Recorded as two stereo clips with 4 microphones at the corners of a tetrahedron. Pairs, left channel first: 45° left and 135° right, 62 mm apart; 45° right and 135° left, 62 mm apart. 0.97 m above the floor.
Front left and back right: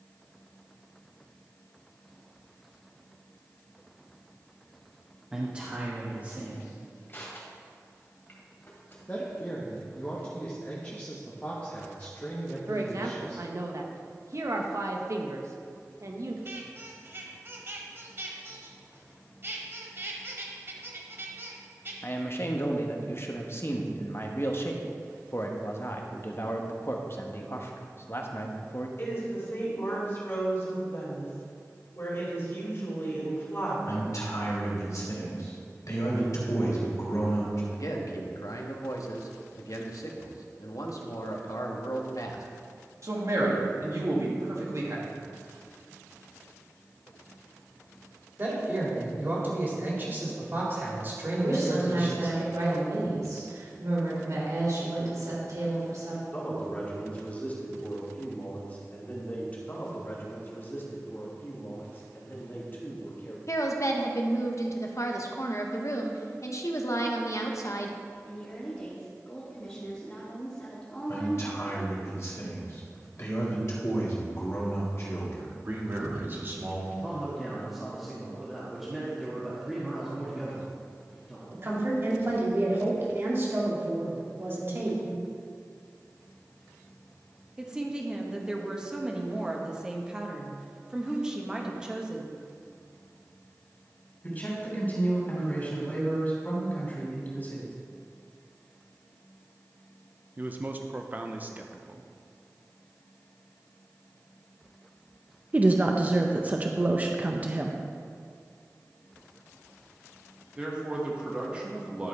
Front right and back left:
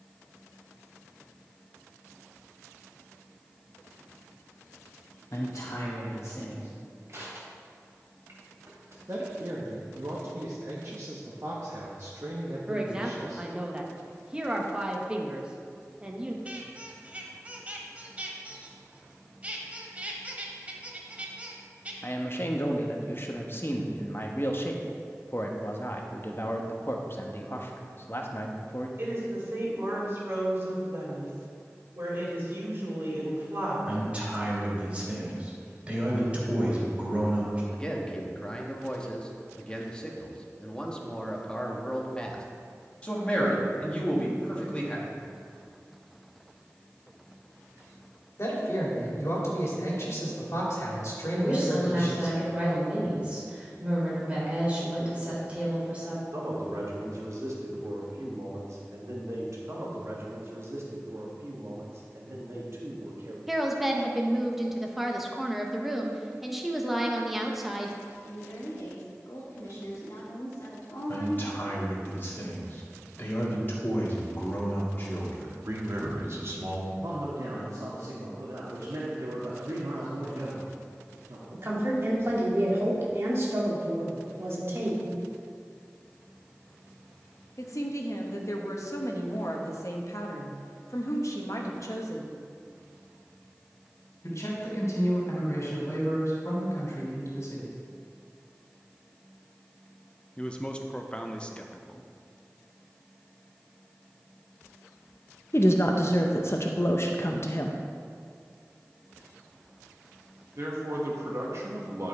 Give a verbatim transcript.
I'm tired of the same. That theory, you ought to be as anxious as the foxhound stringing their For example, I know that here are five fingers, and you... I am ashamed only that you should have seen me in my real shape, for it was I who devoured the corpse and the offerings last night before... It is the Saint Mark's Rose of Venice, where it is usually in flower. I'm tired of these things. They are the toys of grown-ups. Again came the crying of voices, again the signals, and once more a car whirled past. So marry her, and you will be perfectly happy. That theory, you ought to be as anxious as the foxhound straining their circulations. By all means, murmured Rebecca as she went to set the table for supper. Some of the regiments resisted for a few moments, and then they t- some of the regiments resisted for a few moments, and then they too were carried. Carol's bed had been moved into the farthest corner of the room, and she was lying on the outside. In the early days, gold commissioners not only settled all... I'm tired of these things. They are the toys of grown-up children. River is a small... Tom looked down and saw the signal, which meant they were about three miles more to go. Comfort and plenty he had hoped and struggled for was attained. It seemed to him that there were so many more of the same pattern, from whom she might have chosen. To check the continual emigration of laborers from the country into the city. He was most profoundly skeptical. He does not deserve that such a blow should come to him. Therefore, the production of life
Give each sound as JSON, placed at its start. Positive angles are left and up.
{"t": 5.3, "sound": "a man speaking", "azimuth_deg": -55, "distance_m": 1.0}
{"t": 7.1, "sound": "crushing", "azimuth_deg": 100, "distance_m": 2.5}
{"t": 9.1, "sound": "a man speaking", "azimuth_deg": 110, "distance_m": 1.1}
{"t": 12.7, "sound": "a man speaking", "azimuth_deg": -155, "distance_m": 1.0}
{"t": 16.4, "sound": "a squeak", "azimuth_deg": -165, "distance_m": 1.1}
{"t": 22.0, "sound": "a man speaking", "azimuth_deg": 0, "distance_m": 0.9}
{"t": 29.0, "sound": "a woman speaking", "azimuth_deg": 90, "distance_m": 3.0}
{"t": 33.9, "sound": "a man speaking", "azimuth_deg": 70, "distance_m": 3.0}
{"t": 37.7, "sound": "a man speaking", "azimuth_deg": 30, "distance_m": 1.1}
{"t": 43.0, "sound": "a man speaking", "azimuth_deg": -110, "distance_m": 1.9}
{"t": 48.4, "sound": "a man speaking", "azimuth_deg": -80, "distance_m": 2.5}
{"t": 51.3, "sound": "a woman speaking", "azimuth_deg": -155, "distance_m": 3.0}
{"t": 56.3, "sound": "a man speaking", "azimuth_deg": 110, "distance_m": 2.0}
{"t": 59.7, "sound": "a man speaking", "azimuth_deg": 100, "distance_m": 1.7}
{"t": 63.5, "sound": "a woman speaking", "azimuth_deg": 50, "distance_m": 1.0}
{"t": 68.2, "sound": "a woman speaking", "azimuth_deg": -20, "distance_m": 1.9}
{"t": 71.1, "sound": "a man speaking", "azimuth_deg": 5, "distance_m": 1.8}
{"t": 75.7, "sound": "a man speaking", "azimuth_deg": 175, "distance_m": 1.6}
{"t": 77.0, "sound": "a man speaking", "azimuth_deg": 140, "distance_m": 1.6}
{"t": 81.5, "sound": "a woman speaking", "azimuth_deg": 180, "distance_m": 2.0}
{"t": 87.6, "sound": "a woman speaking", "azimuth_deg": -60, "distance_m": 1.1}
{"t": 94.2, "sound": "a man speaking", "azimuth_deg": -15, "distance_m": 2.5}
{"t": 100.4, "sound": "a man speaking", "azimuth_deg": -100, "distance_m": 0.6}
{"t": 105.5, "sound": "a woman speaking", "azimuth_deg": -75, "distance_m": 0.5}
{"t": 110.6, "sound": "a man speaking", "azimuth_deg": 160, "distance_m": 1.6}